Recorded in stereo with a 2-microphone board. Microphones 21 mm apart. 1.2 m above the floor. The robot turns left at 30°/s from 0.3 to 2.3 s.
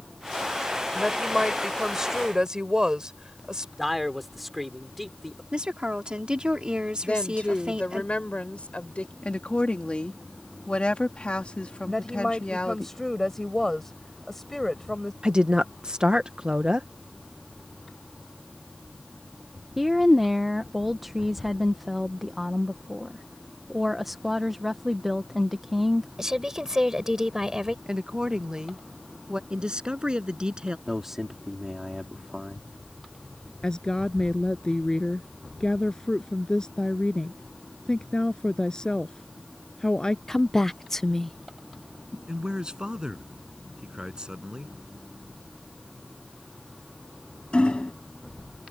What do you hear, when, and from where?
0.9 s a woman speaking: 10° left; by 3.7 s 30° right
3.8 s a man speaking: 5° right (ahead or behind)
5.5 s a woman speaking: 45° right (ahead or behind)
7.0 s a woman speaking: 65° left (ahead or behind)
9.2 s a woman speaking: 55° left (ahead or behind)
11.9 s a woman speaking: 15° left (ahead or behind)
15.2 s a woman speaking: 40° right (ahead or behind)
19.8 s a woman speaking: 10° right (ahead or behind)
26.2 s a woman speaking: 25° right (ahead or behind)
27.9 s a woman speaking: 35° right (ahead or behind)
29.5 s a man speaking: 40° right (ahead or behind)
30.9 s a man speaking: 15° right (ahead or behind)
33.6 s a woman speaking: 30° left (ahead or behind)
40.3 s a woman speaking: 20° left (ahead or behind)
42.3 s a man speaking: 40° right (ahead or behind)
47.5 s hammering: 50° left (ahead or behind)